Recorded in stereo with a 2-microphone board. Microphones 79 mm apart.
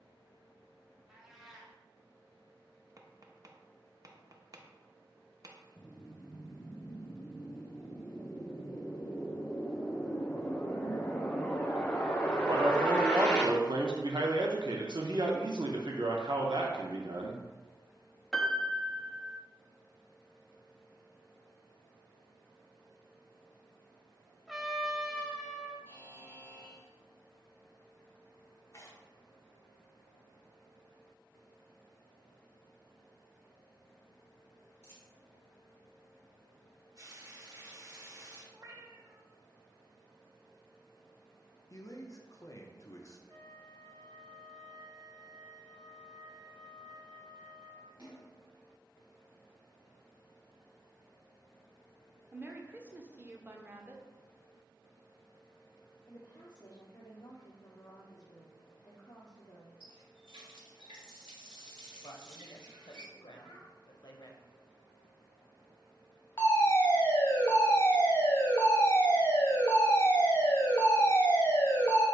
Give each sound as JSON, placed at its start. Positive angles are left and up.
{"t": 1.1, "sound": "a cat meowing", "side_deg": -5, "distance_m": 0.8}
{"t": 3.0, "sound": "tapping", "side_deg": -45, "distance_m": 0.6}
{"t": 5.8, "sound": "a whoosh", "side_deg": 10, "distance_m": 0.7}
{"t": 12.4, "sound": "a man speaking", "side_deg": -65, "distance_m": 0.7}
{"t": 18.3, "sound": "a piano", "side_deg": 5, "distance_m": 0.5}
{"t": 24.5, "sound": "a trumpet", "side_deg": -5, "distance_m": 0.8}
{"t": 25.9, "sound": "a buzzer", "side_deg": -30, "distance_m": 1.1}
{"t": 28.7, "sound": "tearing paper", "side_deg": 40, "distance_m": 0.7}
{"t": 34.8, "sound": "a dropped coin", "side_deg": 30, "distance_m": 1.2}
{"t": 37.0, "sound": "frying", "side_deg": -45, "distance_m": 1.4}
{"t": 38.5, "sound": "a cat meowing", "side_deg": -40, "distance_m": 0.6}
{"t": 41.7, "sound": "a man speaking", "side_deg": 45, "distance_m": 0.6}
{"t": 43.3, "sound": "a flute", "side_deg": -65, "distance_m": 1.9}
{"t": 48.0, "sound": "a splash", "side_deg": -55, "distance_m": 1.8}
{"t": 52.3, "sound": "a woman speaking", "side_deg": -25, "distance_m": 0.6}
{"t": 56.1, "sound": "a woman speaking", "side_deg": 45, "distance_m": 0.7}
{"t": 59.8, "sound": "a running tap", "side_deg": -75, "distance_m": 1.2}
{"t": 62.0, "sound": "a man speaking", "side_deg": 60, "distance_m": 0.8}
{"t": 63.4, "sound": "a child speaking", "side_deg": 40, "distance_m": 1.2}
{"t": 66.4, "sound": "a fire alarm", "side_deg": 30, "distance_m": 1.1}